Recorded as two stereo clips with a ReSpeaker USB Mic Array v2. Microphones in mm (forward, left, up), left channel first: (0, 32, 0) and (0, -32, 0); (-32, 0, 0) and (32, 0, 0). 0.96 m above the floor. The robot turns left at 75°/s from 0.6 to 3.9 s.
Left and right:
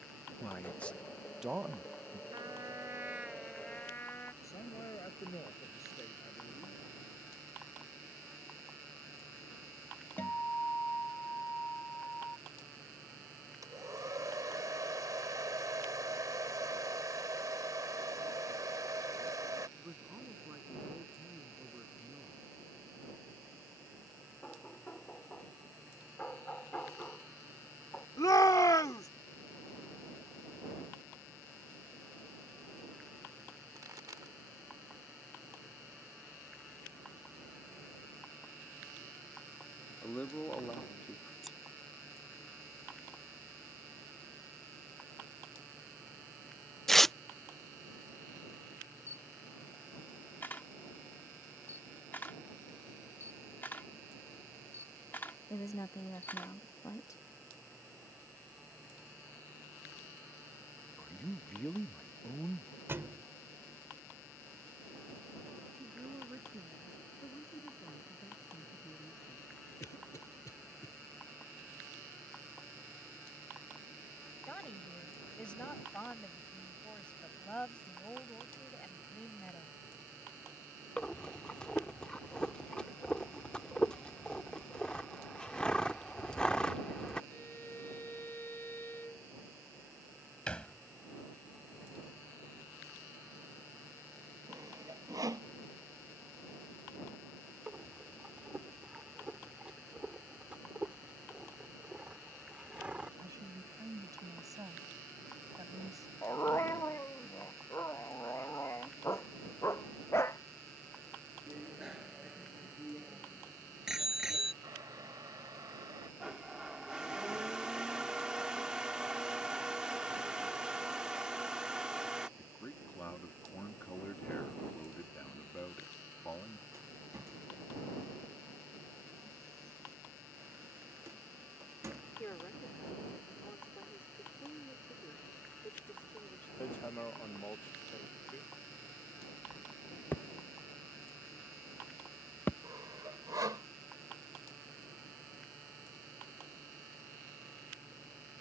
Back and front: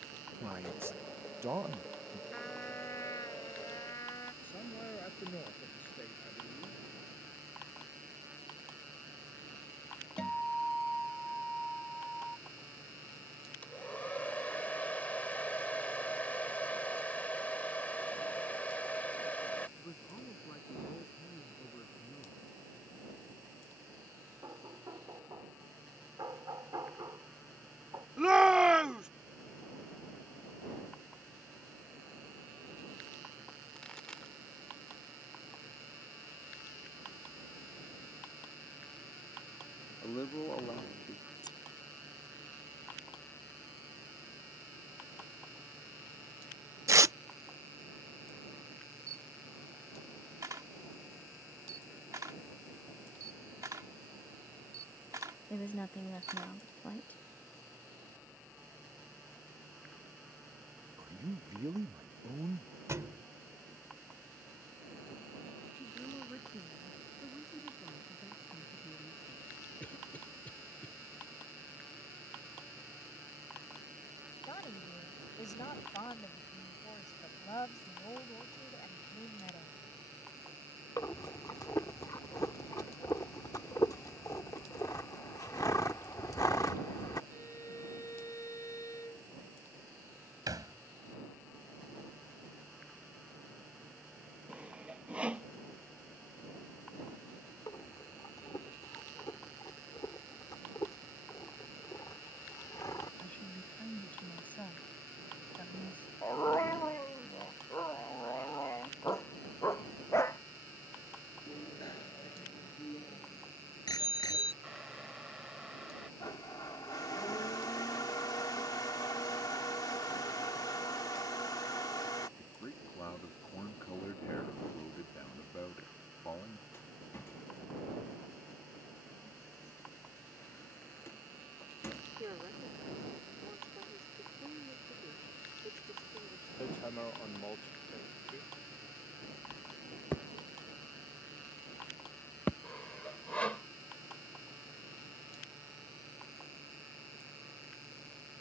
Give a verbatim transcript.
Quiet dawn. Somewhere at the north of the state, I believe. It was almost like the world came over its nose. Load! A liberal allowance is There was nothing left now but flight. Are you really my own? To grow a rich man, the one thing he'd want is an expensive new machine. Johnny here is not fond of the Green Forest, but loves the old orchard and the Green Meadow. I should be kinder to myself, at least. A great cloud of corn-colored hair floated down about it, falling. Kira recognized him at once by his peculiar figure, which distinguished him. Sledgehammer on mulch, thank you.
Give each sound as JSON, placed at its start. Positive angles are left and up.
{"t": 0.4, "sound": "a man speaking", "azimuth_deg": 45}
{"t": 2.3, "sound": "a trumpet", "azimuth_deg": -95}
{"t": 4.4, "sound": "a man speaking", "azimuth_deg": 120}
{"t": 10.2, "sound": "a guitar", "azimuth_deg": 115}
{"t": 13.6, "sound": "a hair dryer", "azimuth_deg": -115}
{"t": 19.8, "sound": "a man speaking", "azimuth_deg": -150}
{"t": 24.4, "sound": "knocking", "azimuth_deg": 20}
{"t": 28.2, "sound": "a shout", "azimuth_deg": 75}
{"t": 33.8, "sound": "a pop", "azimuth_deg": -105}
{"t": 40.0, "sound": "a man speaking", "azimuth_deg": 155}
{"t": 41.4, "sound": "scissors", "azimuth_deg": 175}
{"t": 46.9, "sound": "tearing paper", "azimuth_deg": 5}
{"t": 49.1, "sound": "a camera shutter", "azimuth_deg": 30}
{"t": 55.5, "sound": "a woman speaking", "azimuth_deg": 115}
{"t": 61.0, "sound": "a man speaking", "azimuth_deg": 15}
{"t": 62.9, "sound": "a thud", "azimuth_deg": -40}
{"t": 65.8, "sound": "a woman speaking", "azimuth_deg": -95}
{"t": 67.2, "sound": "a woman speaking", "azimuth_deg": 85}
{"t": 69.8, "sound": "a cough", "azimuth_deg": 115}
{"t": 74.5, "sound": "a woman speaking", "azimuth_deg": 160}
{"t": 81.0, "sound": "breathing", "azimuth_deg": 160}
{"t": 87.3, "sound": "a violin", "azimuth_deg": 145}
{"t": 90.5, "sound": "a thud", "azimuth_deg": 15}
{"t": 94.5, "sound": "sawing", "azimuth_deg": -75}
{"t": 97.7, "sound": "breathing", "azimuth_deg": -160}
{"t": 103.2, "sound": "a woman speaking", "azimuth_deg": -115}
{"t": 106.2, "sound": "a dog barking", "azimuth_deg": 135}
{"t": 111.5, "sound": "a bicycle bell", "azimuth_deg": -175}
{"t": 114.6, "sound": "boiling", "azimuth_deg": -85}
{"t": 116.2, "sound": "a blender", "azimuth_deg": -170}
{"t": 122.4, "sound": "a man speaking", "azimuth_deg": 145}
{"t": 126.7, "sound": "a rattle", "azimuth_deg": -130}
{"t": 132.2, "sound": "a woman speaking", "azimuth_deg": 35}
{"t": 136.6, "sound": "hammering", "azimuth_deg": 130}
{"t": 142.6, "sound": "sawing", "azimuth_deg": -110}